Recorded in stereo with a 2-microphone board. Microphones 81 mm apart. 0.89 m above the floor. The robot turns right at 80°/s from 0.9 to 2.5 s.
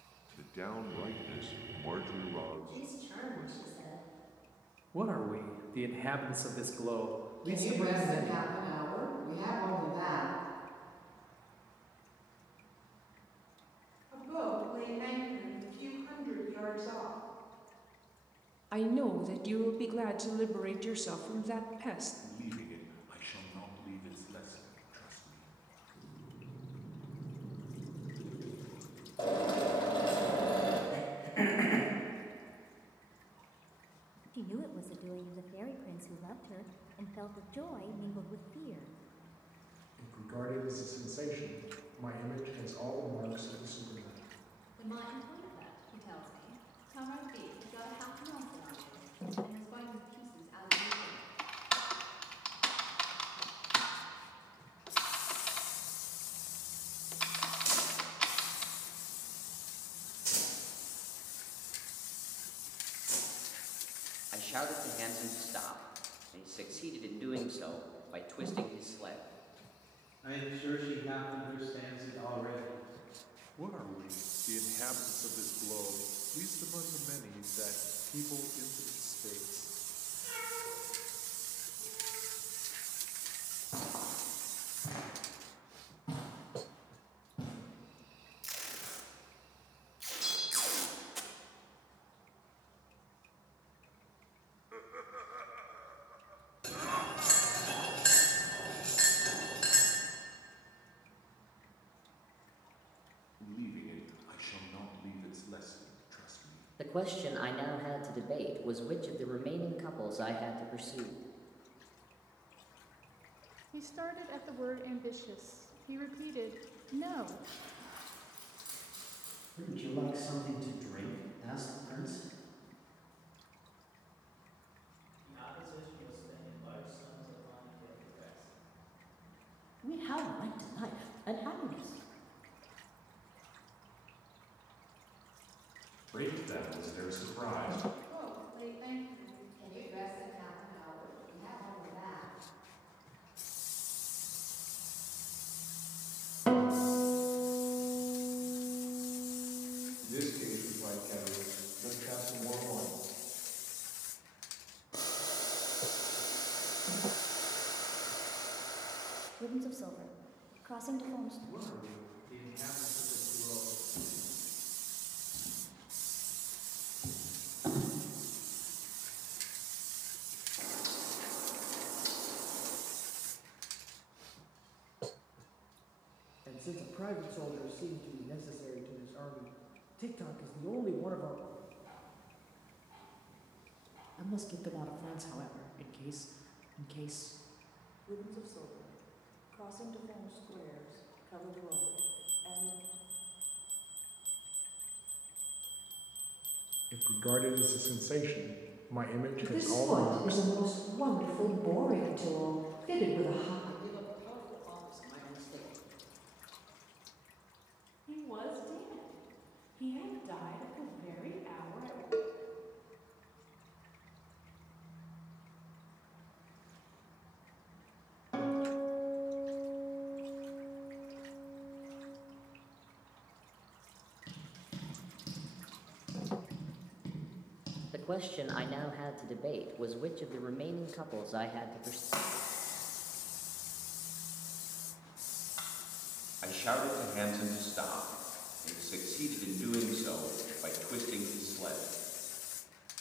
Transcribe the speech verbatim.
The downrightness of Marjorie Roggs. He's charming, she said. What are we, the inhabitants of this globe? Can you rest in half an hour? We have only that. A boat lay anchored a few hundred yards off. I know that you will be glad to liberate yourself from that pest. Leaving it, I shall not leave its lesson, trust me. She knew it was the doing of the fairy prince who loved her, and felt the joy mingled with fear. If regarded as a sensation, my image has all the marks of the supernatural. The mind told that, he tells me. How might be? He got a half mouth on it, and was biting pieces out of the thing. I shouted to Hansen to stop, and he succeeded in doing so by twisting his sled. I am sure she half understands it already. What are we, the inhabitants of this globe, least among the many that people infinite space? The question I now had to debate was which of the remaining couples I had to pursue. He started at the word ambitious. He repeated, no. Wouldn't you like something to drink? Asked the prince. The opposition was spending large sums of money to get the rest. We have right to life and happiness. Break them was their surprise. Oh, they thank you. Can you dress in half an hour? We have only that. In this case, replied Catalina, let's have some more wine. Ribbons of silver, crossing to forms. What are we, the inhabitants of this world? Since a private soldier seems to be necessary to this army, TikTok is the only one of our... I must get them out of France, however, in case... in case... Ribbons of silver, crossing to form squares, cover the road, and... If regarded as a sensation, my image has all the marks. This was a most wonderfully boring tool, fitted with a hot... was dead. He had died at the very hour at which... The question I now had to debate was which of the remaining couples I had to pursue. I shouted to Hansen to stop, and succeeded in doing so by twisting his sled.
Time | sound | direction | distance
0.4 | a man speaking | 145° left | 0.6 m
2.7 | a woman speaking | 30° right (ahead or behind) | 3.5 m
4.9 | a man speaking | 25° right (ahead or behind) | 0.8 m
7.5 | a woman speaking | 60° right (ahead or behind) | 4 m
14.1 | a woman speaking | 30° right (ahead or behind) | 4 m
18.7 | a woman speaking | centre (ahead or behind) | 0.8 m
22.2 | a man speaking | 25° left (ahead or behind) | 1.2 m
25.9 | breathing | 30° left (ahead or behind) | 0.7 m
29.2 | a drill | 75° left (ahead or behind) | 1.3 m
30.9 | throat clearing | 50° left (ahead or behind) | 1.5 m
34.3 | a woman speaking | 30° left (ahead or behind) | 0.6 m
40.0 | a man speaking | 35° right (ahead or behind) | 2 m
44.8 | a woman speaking | 45° left (ahead or behind) | 1.8 m
50.7 | typing on a keyboard | 15° left (ahead or behind) | 0.7 m
57.6 | crumpling | 35° left (ahead or behind) | 2 m
64.3 | a man speaking | 10° right (ahead or behind) | 1.0 m
70.2 | a man speaking | 55° left (ahead or behind) | 1.8 m
73.6 | a man speaking | 5° right (ahead or behind) | 0.8 m
80.2 | a cat meowing | 25° right (ahead or behind) | 3.5 m
83.7 | footsteps | 45° left (ahead or behind) | 1.8 m
88.4 | tape being pulled | 5° right (ahead or behind) | 0.9 m
90.2 | a bell | 5° right (ahead or behind) | 0.6 m
94.7 | laughter | 25° right (ahead or behind) | 0.6 m
96.6 | cutlery clinking | 10° left (ahead or behind) | 1.9 m
103.4 | a man speaking | 50° left (ahead or behind) | 1.3 m
106.8 | a man speaking | 5° right (ahead or behind) | 1.0 m
113.7 | a woman speaking | 40° right (ahead or behind) | 0.6 m
117.5 | a zipper | 70° right (ahead or behind) | 2.5 m
119.6 | a man speaking | 5° left (ahead or behind) | 4 m
125.2 | a man speaking | 50° right (ahead or behind) | 3.5 m
129.8 | a man speaking | 20° left (ahead or behind) | 0.9 m
136.1 | a man speaking | 55° left (ahead or behind) | 2.0 m
137.9 | a woman speaking | 65° right (ahead or behind) | 2.5 m
139.6 | a woman speaking | 30° right (ahead or behind) | 4 m
146.5 | a guitar | 10° left (ahead or behind) | 1.0 m
150.0 | a man speaking | 60° right (ahead or behind) | 1.8 m
154.9 | boiling | 55° left (ahead or behind) | 0.5 m
159.4 | a woman speaking | centre (ahead or behind) | 1.0 m
161.5 | a man speaking | 50° left (ahead or behind) | 3 m
163.9 | a drawer | 50° right (ahead or behind) | 1.0 m
170.6 | a bird | 40° right (ahead or behind) | 0.9 m
176.5 | a man speaking | 20° left (ahead or behind) | 0.7 m
181.4 | ticking | 35° right (ahead or behind) | 4 m
184.2 | a woman speaking | centre (ahead or behind) | 0.7 m
188.1 | a woman speaking | 30° left (ahead or behind) | 1.7 m
191.7 | a bell | 70° left (ahead or behind) | 0.9 m
196.9 | a man speaking | 25° right (ahead or behind) | 0.9 m
199.4 | a woman speaking | 20° left (ahead or behind) | 1.1 m
203.7 | a man speaking | 50° left (ahead or behind) | 1.6 m
208.1 | a woman speaking | 25° left (ahead or behind) | 1.8 m
212.1 | a cowbell | 35° left (ahead or behind) | 0.7 m
218.3 | a guitar | 60° left (ahead or behind) | 2.5 m
224.3 | tapping | 55° left (ahead or behind) | 1.7 m
227.9 | a man speaking | 15° right (ahead or behind) | 0.5 m
232.1 | a crack | 50° left (ahead or behind) | 1.0 m
236.4 | a man speaking | 5° right (ahead or behind) | 1.3 m